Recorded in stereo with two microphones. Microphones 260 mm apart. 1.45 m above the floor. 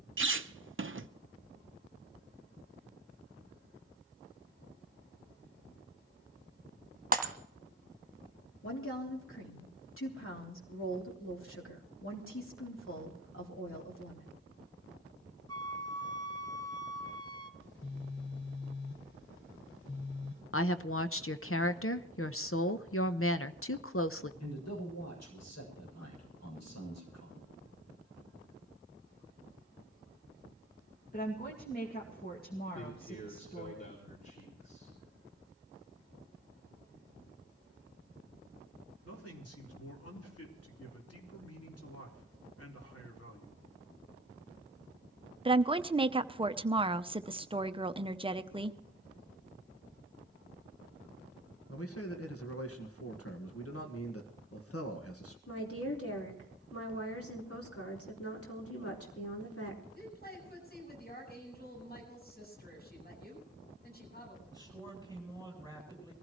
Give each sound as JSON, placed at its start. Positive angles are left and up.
{"t": 0.2, "sound": "a squeak", "side_deg": -50, "distance_m": 0.7}
{"t": 7.1, "sound": "breaking glass", "side_deg": -30, "distance_m": 1.8}
{"t": 8.6, "sound": "a woman speaking", "side_deg": 55, "distance_m": 3.0}
{"t": 15.5, "sound": "a flute", "side_deg": 15, "distance_m": 1.4}
{"t": 17.6, "sound": "a phone buzzing", "side_deg": 45, "distance_m": 3.0}
{"t": 20.5, "sound": "a woman speaking", "side_deg": 55, "distance_m": 0.8}
{"t": 24.4, "sound": "a man speaking", "side_deg": 80, "distance_m": 7.0}
{"t": 31.1, "sound": "a woman speaking", "side_deg": 35, "distance_m": 2.0}
{"t": 32.8, "sound": "a man speaking", "side_deg": 35, "distance_m": 4.5}
{"t": 39.0, "sound": "a man speaking", "side_deg": 65, "distance_m": 4.0}
{"t": 45.5, "sound": "a woman speaking", "side_deg": -20, "distance_m": 0.7}
{"t": 51.7, "sound": "a man speaking", "side_deg": 60, "distance_m": 1.7}
{"t": 55.5, "sound": "a woman speaking", "side_deg": 60, "distance_m": 4.0}
{"t": 59.9, "sound": "a woman speaking", "side_deg": 35, "distance_m": 9.0}
{"t": 64.5, "sound": "a man speaking", "side_deg": 15, "distance_m": 9.5}